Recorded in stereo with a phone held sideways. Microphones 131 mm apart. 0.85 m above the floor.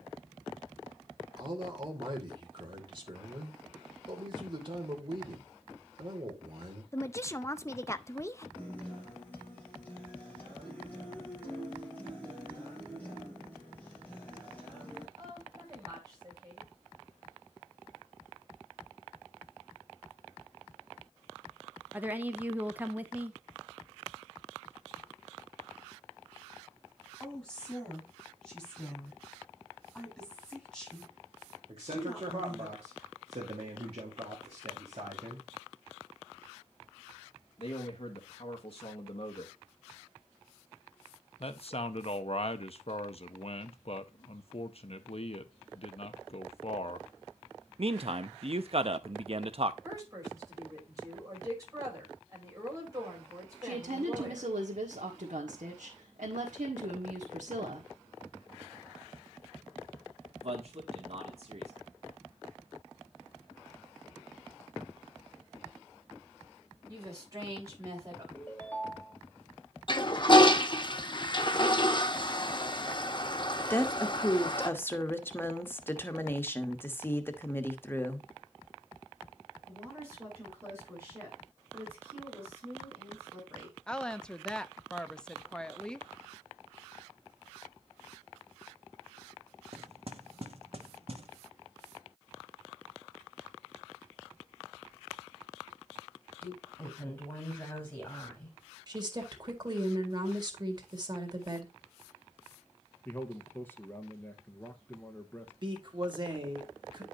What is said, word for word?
Allah Almighty, he cried despairingly. Help me through the time of waiting, and I won't whine. The magician wants me to get three. Oh, nothing much, said Katie. Are there any of you who will come with me? Oh, sir, she stammered. I beseech you. Eccentrics or hotbox, said the man who jumped off the step beside him. They only heard the powerful song of the motor. That sounded all right as far as it went, but unfortunately it did not go far. Meantime, the youth got up and began to talk. First persons to be written to are Dick's brother and the Earl of Dorincourt's family. She attended to Miss Elizabeth's octagon stitch and left him to amuse Priscilla. Budge looked and nodded seriously. You've a strange method. Death approved of Sir Richmond's determination to see the committee through. The water swept him close to a ship, but its keel was smooth and slippery. I'll answer that, Barbara said quietly. She opened one drowsy eye. She stepped quickly in and round the screen to the side of the bed. She held him closely round the neck and rocked him on her breast. Beak was a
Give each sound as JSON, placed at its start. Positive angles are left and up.
{"t": 1.4, "sound": "a man speaking", "side_deg": -40, "distance_m": 2.5}
{"t": 6.9, "sound": "a woman speaking", "side_deg": 20, "distance_m": 0.5}
{"t": 8.6, "sound": "a guitar", "side_deg": 10, "distance_m": 3.0}
{"t": 15.2, "sound": "a woman speaking", "side_deg": -30, "distance_m": 4.5}
{"t": 21.9, "sound": "a woman speaking", "side_deg": -15, "distance_m": 0.8}
{"t": 27.2, "sound": "a woman speaking", "side_deg": 5, "distance_m": 7.0}
{"t": 31.7, "sound": "a man speaking", "side_deg": -50, "distance_m": 2.0}
{"t": 37.6, "sound": "a man speaking", "side_deg": 50, "distance_m": 1.4}
{"t": 41.4, "sound": "a man speaking", "side_deg": 50, "distance_m": 0.8}
{"t": 47.8, "sound": "a man speaking", "side_deg": -50, "distance_m": 0.6}
{"t": 49.8, "sound": "a woman speaking", "side_deg": -30, "distance_m": 5.0}
{"t": 53.6, "sound": "a woman speaking", "side_deg": -80, "distance_m": 1.6}
{"t": 60.4, "sound": "a man speaking", "side_deg": -55, "distance_m": 2.0}
{"t": 66.9, "sound": "a woman speaking", "side_deg": -30, "distance_m": 5.5}
{"t": 68.3, "sound": "a ringtone", "side_deg": 15, "distance_m": 0.9}
{"t": 69.9, "sound": "a toilet flushing", "side_deg": 40, "distance_m": 0.6}
{"t": 73.7, "sound": "a woman speaking", "side_deg": 20, "distance_m": 1.1}
{"t": 79.7, "sound": "a woman speaking", "side_deg": -20, "distance_m": 6.5}
{"t": 83.9, "sound": "a woman speaking", "side_deg": 5, "distance_m": 0.6}
{"t": 89.7, "sound": "knocking", "side_deg": -50, "distance_m": 1.1}
{"t": 96.4, "sound": "a woman speaking", "side_deg": 15, "distance_m": 4.5}
{"t": 98.9, "sound": "a woman speaking", "side_deg": -35, "distance_m": 1.8}
{"t": 103.0, "sound": "a man speaking", "side_deg": 15, "distance_m": 0.9}
{"t": 105.6, "sound": "a man speaking", "side_deg": -40, "distance_m": 1.8}